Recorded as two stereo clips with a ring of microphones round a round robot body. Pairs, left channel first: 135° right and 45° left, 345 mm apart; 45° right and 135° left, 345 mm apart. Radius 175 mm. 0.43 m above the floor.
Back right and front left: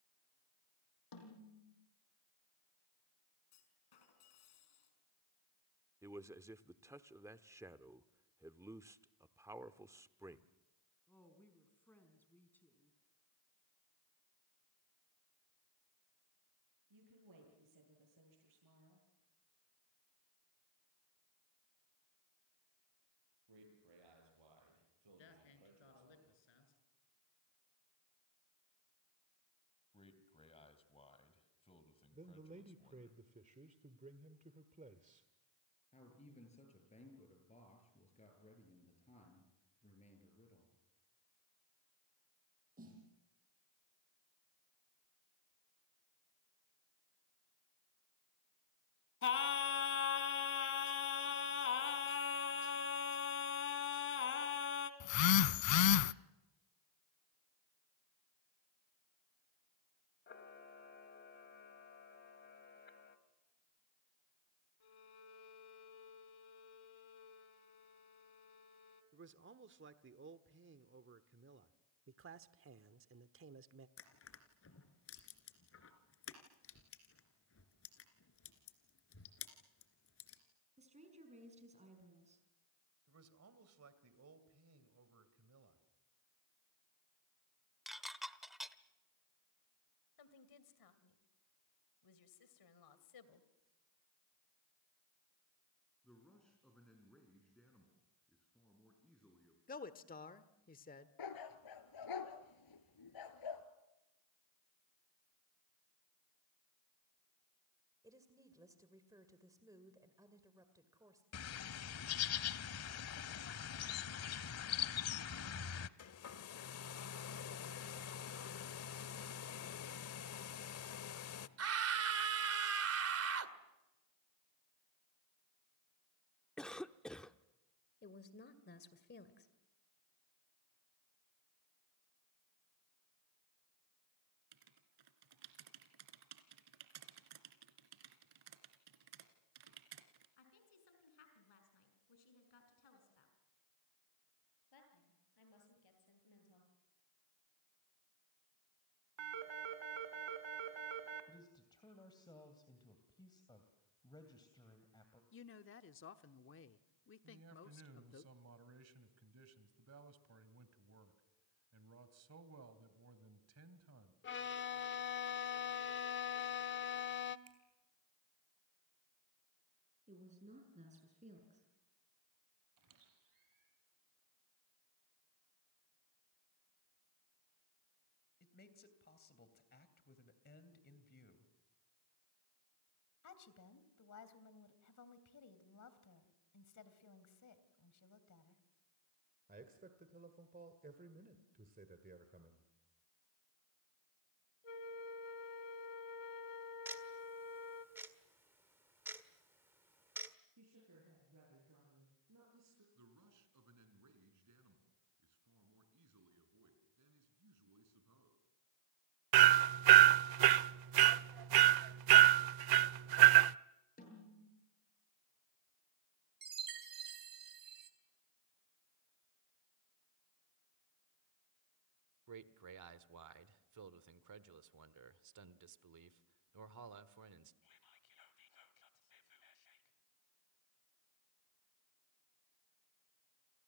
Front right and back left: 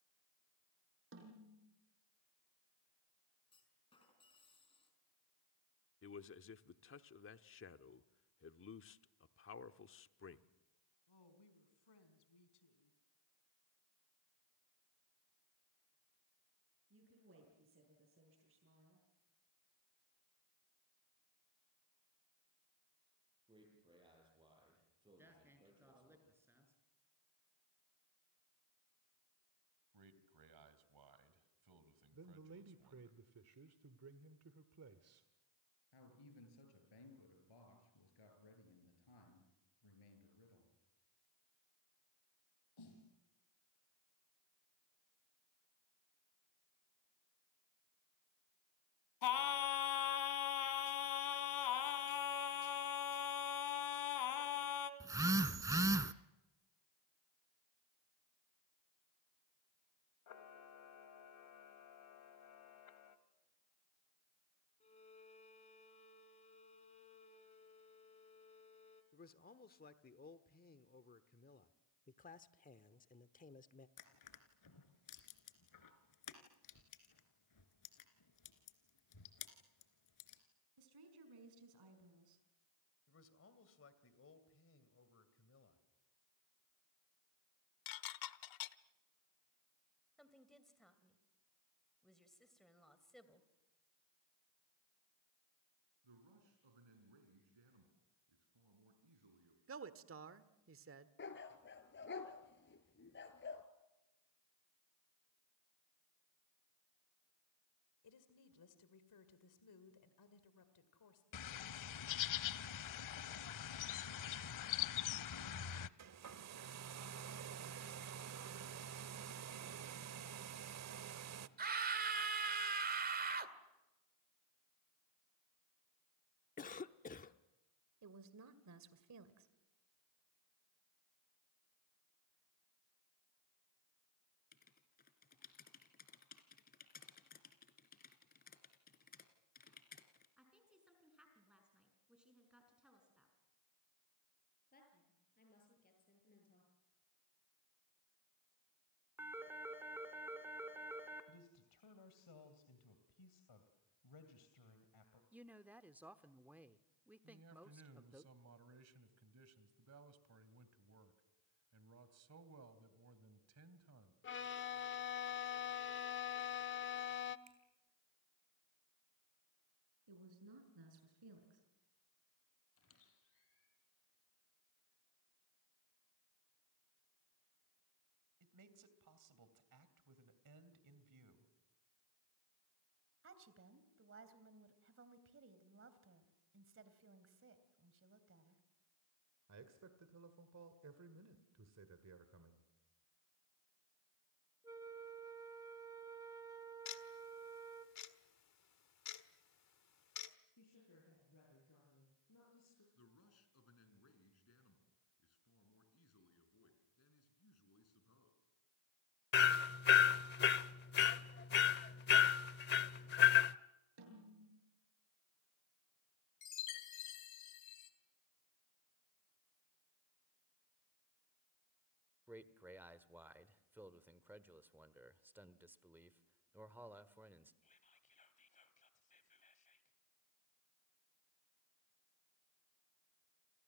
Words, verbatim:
It was as if the touch of that shadow had loosed a powerful spring. Oh, we were friends, we two. You can wait, he said with a sinister smile. Great gray eyes wide, filled Jack with ain't got a lick of sense. Great gray eyes wide, filled with incredulous Then the lady wonder. prayed the fishers to bring him to her place. How even such a banquet of bosh was got ready in the time remained a riddle. It was almost like the old pang over at Camilla. We clasped hands in the tamest manner. The stranger raised his eyebrows. It was almost like the old pang over at Camilla. Something did stop me. It was your sister-in-law, Sybil. The rush of an enraged animal is far more easily... Go it, Star, he said. It is needless to refer to the smooth and uninterrupted course. It was not thus with Felix. I fancy something happened last night, which he has got to tell us about. Let him. I mustn't get sentimental. It is to turn ourselves into a piece of registering apparatus. You know, that is often the way. We think In the most afternoon, of with the... some moderation of conditions, the ballast party went to work and wrought so well that more than ten tons... It was not thus with Felix. It makes it possible to act with an end in view. Had she been, the wise woman would have only pitied and loved her, instead of feeling sick when she looked at her. I expect the telephone call every minute to say that they are coming. She shook her head rather drily, not discreet. The rush of an enraged animal is far more easily avoided than is usually supposed. Great gray eyes wide, filled with incredulous wonder, stunned disbelief, Norhala for an instant.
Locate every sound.
1.1 s a snare drum: 170° right, 6 m
3.5 s a clunk: 120° right, 5.5 m
6.0 s a man speaking: 30° right, 1.0 m
11.1 s a woman speaking: 50° right, 4.5 m
16.9 s a woman speaking: 75° left, 9.5 m
23.5 s a man speaking: 60° left, 9.5 m
25.2 s a man speaking: 140° right, 7 m
29.9 s a man speaking: 150° left, 3 m
32.1 s a man speaking: 105° left, 1.5 m
35.9 s a man speaking: 65° right, 8 m
42.8 s a snare drum: 20° right, 7.5 m
49.2 s singing: 80° right, 1.9 m
55.0 s a phone buzzing: 145° right, 0.7 m
60.3 s a camera shutter: 75° right, 2.0 m
64.8 s a violin: 115° right, 3 m
69.1 s a man speaking: 5° left, 1.0 m
72.1 s a man speaking: 10° left, 1.0 m
74.0 s crushing: 80° right, 3 m
80.8 s a woman speaking: 115° left, 5.5 m
83.1 s a man speaking: 5° left, 3 m
87.9 s dishes clattering: 45° right, 0.9 m
90.2 s a woman speaking: 135° right, 3 m
96.0 s a man speaking: 135° left, 4.5 m
99.7 s a man speaking: 170° left, 1.3 m
101.2 s a dog barking: 105° right, 2.0 m
108.0 s a woman speaking: 35° right, 2 m
111.3 s a bird: 85° right, 0.8 m
116.0 s a hair dryer: straight behind, 1.0 m
121.6 s a scream: 80° left, 2 m
126.6 s a cough: 50° right, 0.7 m
128.0 s a woman speaking: 165° left, 2 m
134.5 s writing: 20° left, 2 m
140.4 s a woman speaking: 135° right, 6 m
144.7 s a woman speaking: 110° right, 9.5 m
149.2 s a phone ringing: 50° left, 2.5 m
151.3 s a man speaking: 60° right, 2.5 m
155.3 s a woman speaking: 140° right, 1.0 m
157.2 s a man speaking: 90° left, 2.5 m
164.2 s a violin: 90° right, 1.0 m
167.5 s a finger snap: 95° left, 4 m
170.1 s a woman speaking: 115° left, 5 m
172.8 s a squeak: 10° left, 5.5 m
178.4 s a man speaking: 165° left, 3 m
183.2 s a woman speaking: 175° right, 3 m
189.5 s a man speaking: 105° left, 2 m
194.6 s a flute: 145° right, 1.4 m
196.8 s ticking: 35° right, 1.5 m
200.6 s a woman speaking: straight ahead, 8 m
202.9 s a man speaking: 5° left, 5 m
209.3 s hammering: 15° left, 0.6 m
214.0 s a snare drum: 160° left, 9 m
216.4 s a chime: 15° right, 3 m
222.3 s a man speaking: 55° left, 1.4 m
227.6 s whispering: 115° right, 2.5 m